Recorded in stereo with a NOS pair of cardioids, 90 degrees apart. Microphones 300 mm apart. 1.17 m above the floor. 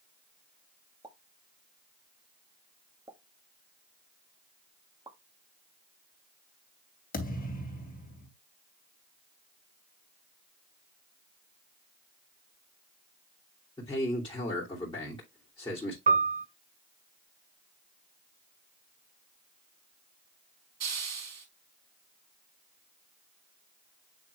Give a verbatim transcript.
The paying teller of a bank says, Miss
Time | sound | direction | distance
1.0 | a pop | 15° right | 1.6 m
7.1 | a thud | 30° left | 3 m
13.8 | a man speaking | 15° left | 3 m
16.1 | a piano | 30° right | 2.5 m
20.8 | a hiss | 60° right | 3.5 m